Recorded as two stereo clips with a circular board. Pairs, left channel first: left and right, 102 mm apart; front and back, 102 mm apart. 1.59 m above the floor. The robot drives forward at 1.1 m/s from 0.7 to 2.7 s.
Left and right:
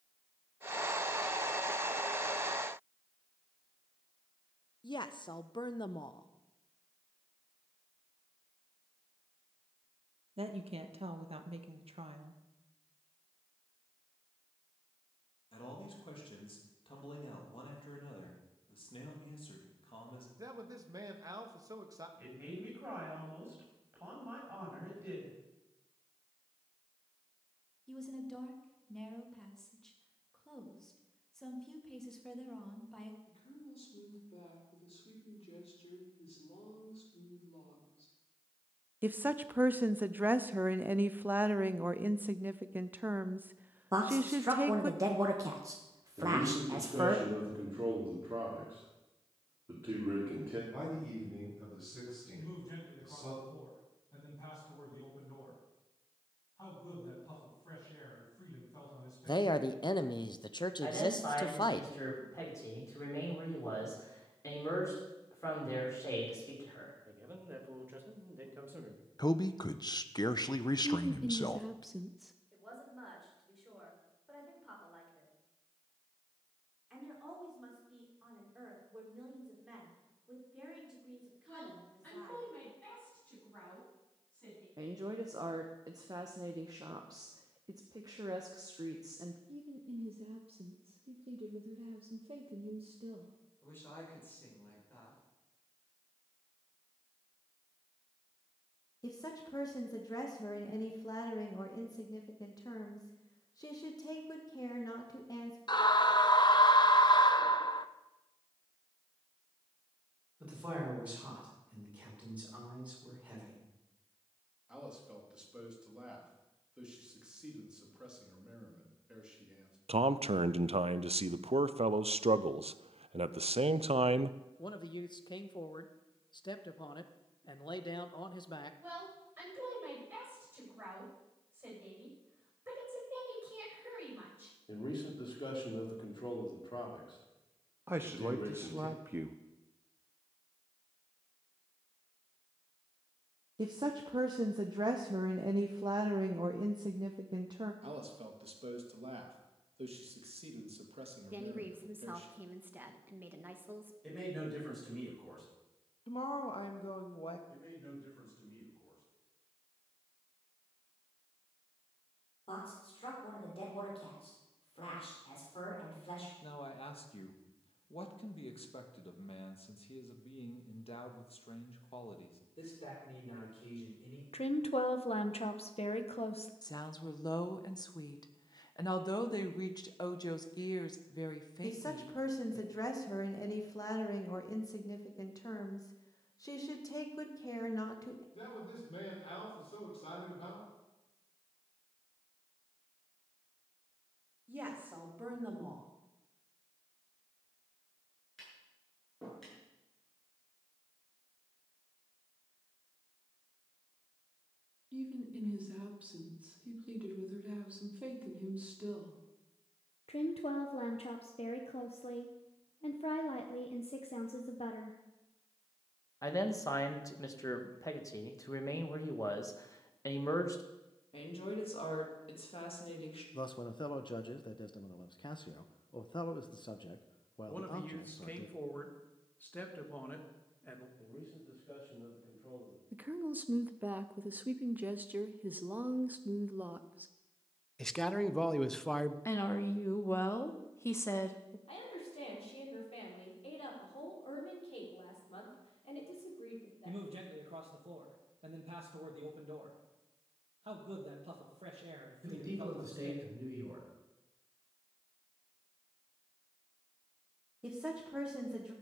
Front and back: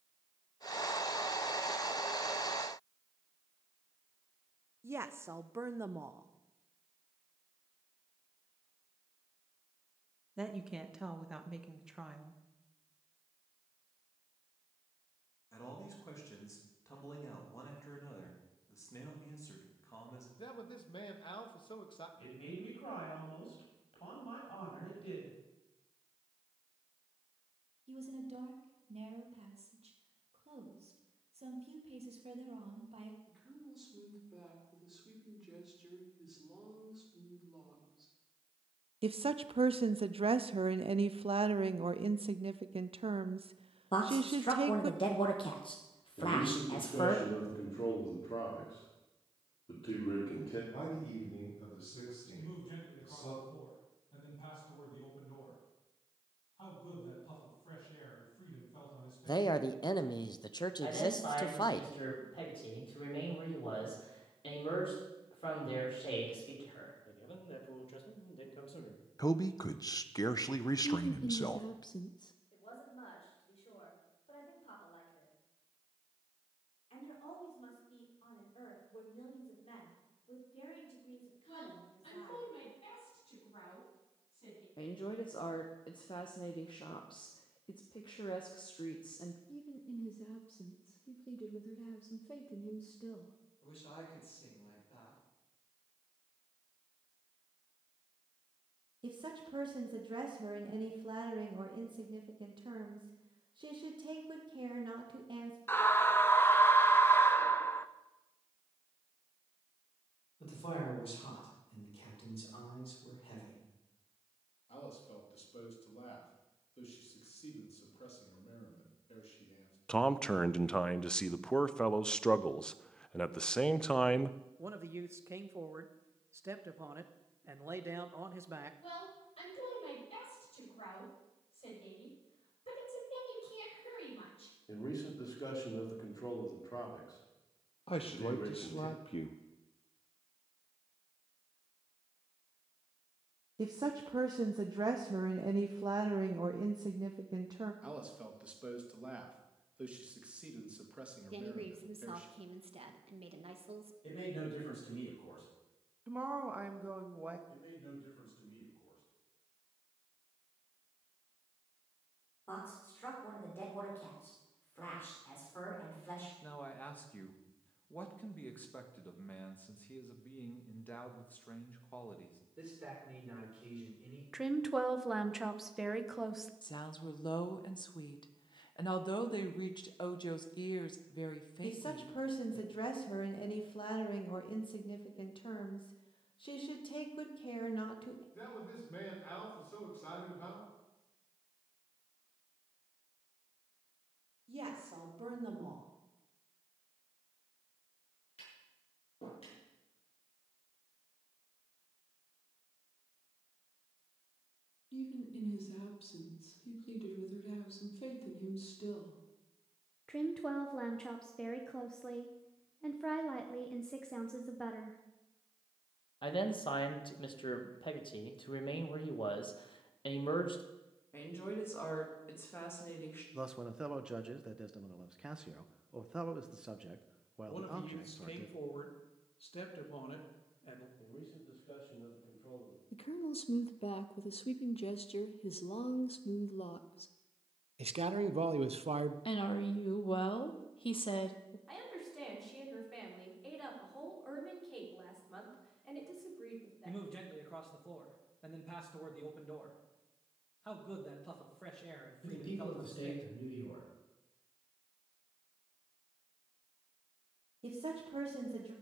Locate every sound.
4.8 s a woman speaking: 120° left, 0.8 m
10.4 s a woman speaking: 95° right, 1.4 m
15.5 s a man speaking: 60° left, 3 m
20.4 s a man speaking: 35° right, 1.7 m
22.2 s a woman speaking: 20° right, 8 m
27.9 s a woman speaking: 175° left, 2.5 m
33.3 s a woman speaking: 95° left, 5.5 m
39.0 s a woman speaking: 160° right, 0.6 m
43.9 s a woman speaking: 35° right, 1.3 m
46.2 s a man speaking: 25° right, 3.5 m
50.7 s a man speaking: straight ahead, 9 m
52.4 s a man speaking: 35° left, 9.5 m
59.3 s a man speaking: 45° left, 0.8 m
60.8 s a man speaking: 30° left, 6.5 m
67.0 s a man speaking: 20° right, 2.5 m
69.2 s a man speaking: 50° left, 0.8 m
70.8 s a woman speaking: straight ahead, 0.6 m
72.5 s a woman speaking: straight ahead, 5 m
76.9 s a woman speaking: 5° right, 6 m
81.5 s a woman speaking: 15° left, 10 m
84.8 s a woman speaking: 40° right, 1.1 m
89.5 s a woman speaking: 70° right, 1.5 m
93.6 s a woman speaking: 20° left, 6.5 m
99.0 s a woman speaking: 140° left, 1.5 m
105.7 s a scream: 65° left, 0.7 m
110.4 s a man speaking: 15° right, 6 m
114.7 s a man speaking: 10° right, 3 m
119.9 s a man speaking: 80° right, 0.5 m
124.6 s a man speaking: 120° left, 1.0 m
128.8 s a woman speaking: 15° right, 9 m
134.7 s a man speaking: 50° left, 3.5 m
137.9 s a man speaking: 25° right, 0.7 m
143.6 s a woman speaking: 135° right, 0.9 m
147.8 s a man speaking: 100° right, 2 m
151.3 s a woman speaking: 160° right, 1.7 m
154.0 s a man speaking: straight ahead, 8 m
156.1 s a woman speaking: 105° left, 1.5 m
157.5 s a man speaking: 25° left, 7.5 m
162.5 s a woman speaking: 70° left, 5 m
166.4 s a man speaking: 75° left, 1.8 m
172.6 s a man speaking: 105° left, 6 m
174.3 s a woman speaking: 95° left, 1.2 m
176.6 s a woman speaking: 40° left, 1.1 m
181.6 s a woman speaking: 35° left, 1.8 m
188.3 s a man speaking: 70° left, 5.5 m
194.5 s a woman speaking: 160° right, 3.5 m
198.4 s tapping: 5° left, 9.5 m
204.9 s a woman speaking: 15° right, 3 m
210.1 s a woman speaking: 85° left, 1.0 m
216.2 s a man speaking: 35° left, 1.4 m
221.1 s a woman speaking: 65° left, 3 m
223.3 s a man speaking: 100° left, 0.8 m
227.5 s a man speaking: 15° left, 2 m
231.0 s a man speaking: 20° left, 10 m
232.9 s a woman speaking: 15° right, 0.7 m
237.8 s a man speaking: 175° left, 0.8 m
239.2 s a woman speaking: 25° left, 1.2 m
241.7 s a woman speaking: 90° left, 5 m
246.8 s a man speaking: 80° right, 2 m
252.2 s a man speaking: 30° right, 6 m
257.6 s a woman speaking: 165° right, 2.5 m